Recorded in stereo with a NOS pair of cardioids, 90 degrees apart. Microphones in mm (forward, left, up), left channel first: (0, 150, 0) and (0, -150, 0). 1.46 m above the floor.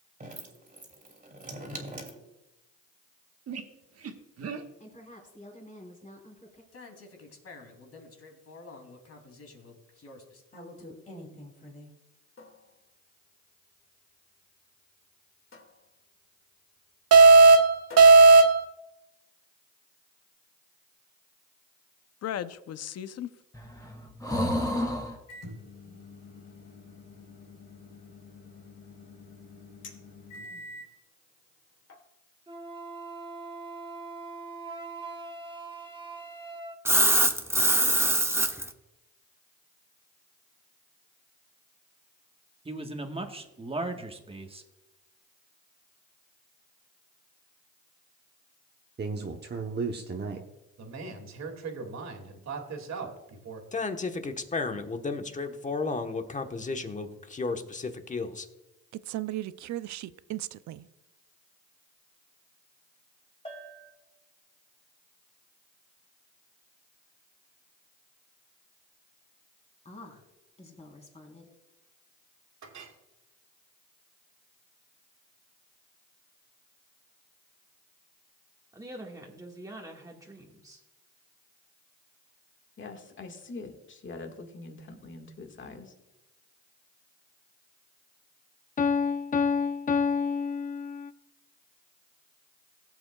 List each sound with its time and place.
0.2 s dripping: 25° right, 3 m
3.5 s a squeak: 55° right, 1.3 m
4.8 s a woman speaking: 20° left, 3.5 m
6.7 s a man speaking: 55° left, 3 m
10.5 s a woman speaking: 25° left, 3 m
12.4 s a cupboard door: 45° left, 2 m
17.1 s an alarm: 55° right, 1.2 m
22.2 s a woman speaking: 55° left, 0.7 m
23.5 s breathing: 10° left, 2.5 m
25.3 s a microwave: 60° left, 5 m
29.8 s a clink: 50° left, 3 m
32.5 s a flute: 15° right, 1.3 m
36.9 s a splash: 10° right, 0.8 m
42.6 s a man speaking: 20° right, 1.3 m
49.0 s a man speaking: 35° right, 0.9 m
50.8 s a man speaking: 60° right, 2.5 m
53.7 s a man speaking: 25° left, 1.2 m
58.9 s a woman speaking: 65° right, 0.5 m
63.5 s a bell: 20° left, 4 m
69.8 s a woman speaking: 20° left, 4 m
72.6 s a clink: 65° right, 2.5 m
78.7 s a woman speaking: 10° right, 1.7 m
82.8 s a woman speaking: 40° left, 1.8 m
88.8 s a piano: 30° left, 0.5 m